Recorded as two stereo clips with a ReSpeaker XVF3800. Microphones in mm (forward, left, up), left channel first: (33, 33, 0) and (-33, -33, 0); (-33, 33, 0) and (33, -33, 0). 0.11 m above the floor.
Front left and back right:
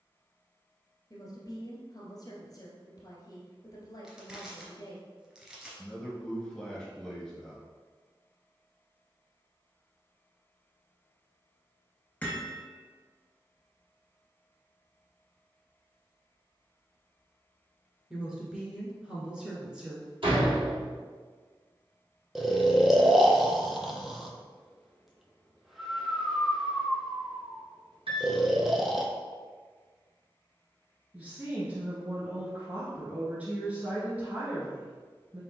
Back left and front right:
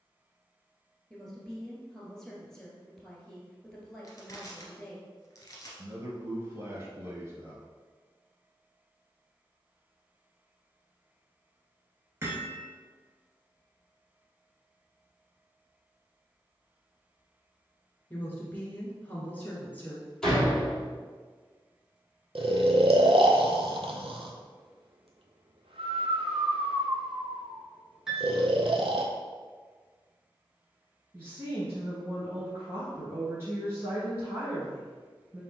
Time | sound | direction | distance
1.1 | a woman speaking | 55° left | 1.5 m
4.0 | crushing | 150° left | 1.4 m
5.8 | a man speaking | 35° right | 1.3 m
12.2 | hammering | 15° right | 1.6 m
18.1 | a woman speaking | 160° left | 1.3 m
20.2 | a door slam | 145° right | 2.0 m
22.4 | snoring | 45° right | 0.6 m
28.1 | a piano | 130° right | 1.1 m
31.1 | a woman speaking | 75° right | 1.4 m